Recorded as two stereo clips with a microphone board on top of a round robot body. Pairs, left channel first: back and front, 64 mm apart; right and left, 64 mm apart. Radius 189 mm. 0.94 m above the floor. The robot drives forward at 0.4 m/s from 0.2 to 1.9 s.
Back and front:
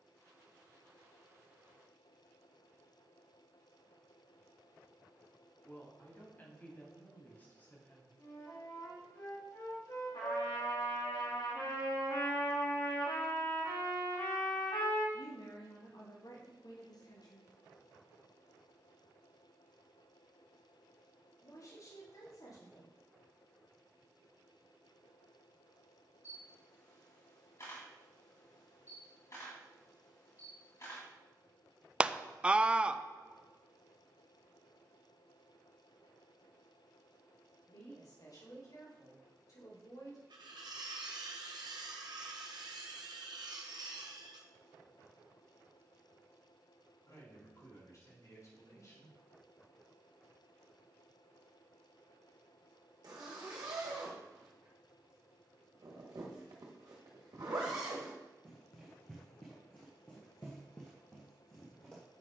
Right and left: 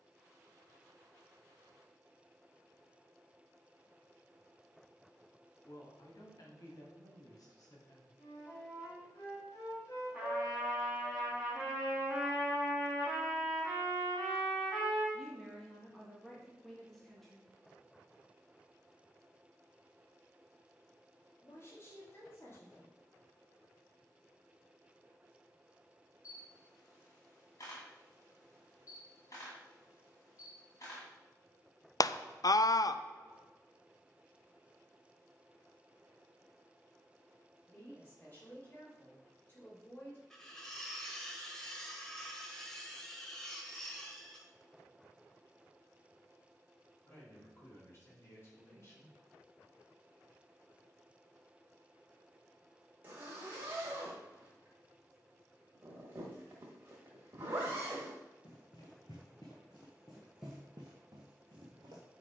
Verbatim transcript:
Well, I don't envy them in the least, said Henry. You, Marianne, are the rightful queen of this country. Why should she have done such a thing? Ah! Be especially careful to avoid I never could understand the explanation.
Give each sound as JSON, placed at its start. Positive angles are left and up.
{"t": 5.7, "sound": "a woman speaking", "azimuth_deg": -120, "distance_m": 3.0}
{"t": 8.2, "sound": "a flute", "azimuth_deg": -140, "distance_m": 3.5}
{"t": 10.1, "sound": "a trumpet", "azimuth_deg": 180, "distance_m": 2.0}
{"t": 15.1, "sound": "a woman speaking", "azimuth_deg": 180, "distance_m": 1.8}
{"t": 21.4, "sound": "a woman speaking", "azimuth_deg": -145, "distance_m": 2.0}
{"t": 26.2, "sound": "a camera shutter", "azimuth_deg": -135, "distance_m": 2.5}
{"t": 32.0, "sound": "a scream", "azimuth_deg": -75, "distance_m": 0.5}
{"t": 37.7, "sound": "a woman speaking", "azimuth_deg": -155, "distance_m": 3.5}
{"t": 40.3, "sound": "cutlery clinking", "azimuth_deg": -10, "distance_m": 1.3}
{"t": 47.0, "sound": "a man speaking", "azimuth_deg": -140, "distance_m": 3.5}
{"t": 53.0, "sound": "a zipper", "azimuth_deg": 25, "distance_m": 1.4}
{"t": 58.4, "sound": "running footsteps", "azimuth_deg": -90, "distance_m": 1.5}